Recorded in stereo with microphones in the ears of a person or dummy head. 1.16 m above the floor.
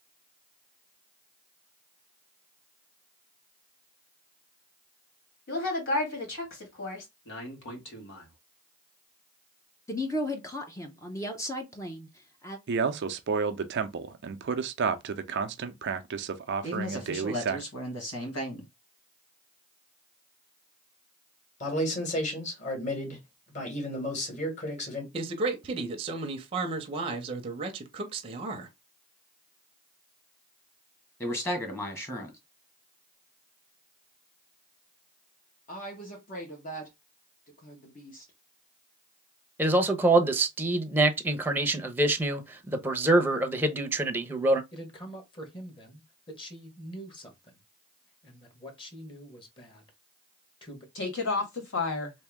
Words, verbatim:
You will have a guard for the trucks, of course. nine point two mile. The Negro had caught him on the outside plain. At he also spoiled the temple and put a stop to the constant practice of offering a daily sacrifice. Were in the same vein. Bodily sensations are admitted by even the most severe critics of it. It is a great pity that so many farmers' wives are the wretched cooks they are. They were staggered at my assurance. I was afraid of that, declared the beast. It is also called the steed-necked incarnation of Vishnu, the preserver of the Hindu Trinity, who wrote... It had come up for him, then, that she knew something, and that what she knew was bad. To take it off the fire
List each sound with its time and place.
5.5 s a woman speaking: 70° left (ahead or behind), 2.5 m
7.2 s a man speaking: 75° left (ahead or behind), 2.0 m
9.9 s a woman speaking: 20° left (ahead or behind), 0.7 m
12.7 s a man speaking: 55° right (ahead or behind), 0.6 m
16.6 s a man speaking: 75° left (ahead or behind), 1.9 m
21.6 s a man speaking: 40° left (ahead or behind), 2 m
25.1 s a man speaking: 30° right (ahead or behind), 0.9 m
31.2 s a man speaking: 15° left (ahead or behind), 1.5 m
35.7 s a woman speaking: 35° left (ahead or behind), 1.1 m
39.6 s a man speaking: 10° right (ahead or behind), 0.8 m
44.7 s a man speaking: 30° left (ahead or behind), 1.7 m
51.0 s a woman speaking: 55° left (ahead or behind), 1.2 m